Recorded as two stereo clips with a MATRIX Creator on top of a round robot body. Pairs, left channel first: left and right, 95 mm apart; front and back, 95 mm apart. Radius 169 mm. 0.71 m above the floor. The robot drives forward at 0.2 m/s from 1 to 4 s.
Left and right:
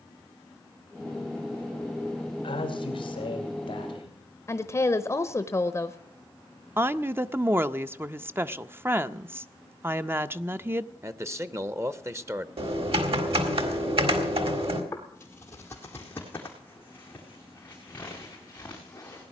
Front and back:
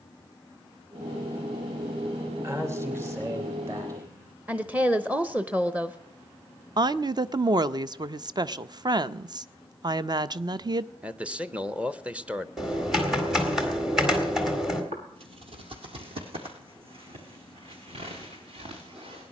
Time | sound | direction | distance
2.4 | a man speaking | 120° left | 3 m
4.5 | a woman speaking | 120° left | 1.0 m
6.8 | a woman speaking | 150° right | 0.6 m
11.0 | a man speaking | 110° right | 1.0 m
12.6 | typing on a keyboard | 95° right | 2.5 m
14.9 | footsteps | 160° left | 1.1 m